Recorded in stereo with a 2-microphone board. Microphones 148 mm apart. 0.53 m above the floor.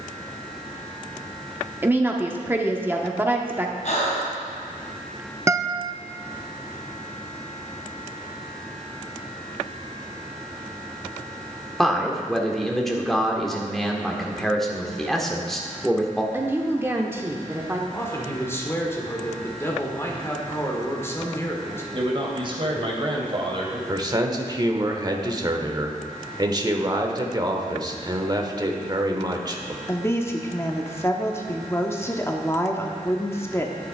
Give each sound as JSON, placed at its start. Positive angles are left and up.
{"t": 1.8, "sound": "a woman speaking", "side_deg": -15, "distance_m": 1.0}
{"t": 3.8, "sound": "breathing", "side_deg": 60, "distance_m": 3.5}
{"t": 5.5, "sound": "a guitar", "side_deg": -20, "distance_m": 0.5}
{"t": 11.8, "sound": "a man speaking", "side_deg": 0, "distance_m": 1.6}
{"t": 16.3, "sound": "a woman speaking", "side_deg": -20, "distance_m": 1.0}
{"t": 17.9, "sound": "a man speaking", "side_deg": 20, "distance_m": 1.8}
{"t": 21.9, "sound": "a man speaking", "side_deg": -40, "distance_m": 2.5}
{"t": 23.9, "sound": "a man speaking", "side_deg": -30, "distance_m": 1.3}
{"t": 29.9, "sound": "a woman speaking", "side_deg": 20, "distance_m": 1.0}